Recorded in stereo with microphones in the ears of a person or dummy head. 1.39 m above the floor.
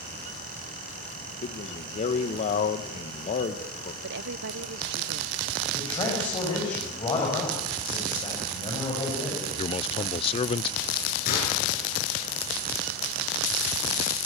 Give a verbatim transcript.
It was a very loud and large book. But everybody was eager. The transformation brought about since that memorable day. Your most humble servant.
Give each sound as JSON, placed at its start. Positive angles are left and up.
{"t": 1.4, "sound": "a man speaking", "side_deg": 40, "distance_m": 1.8}
{"t": 4.0, "sound": "a woman speaking", "side_deg": -65, "distance_m": 0.7}
{"t": 5.7, "sound": "a man speaking", "side_deg": 25, "distance_m": 6.5}
{"t": 9.6, "sound": "a man speaking", "side_deg": 30, "distance_m": 0.5}
{"t": 11.3, "sound": "a gunshot", "side_deg": 55, "distance_m": 9.5}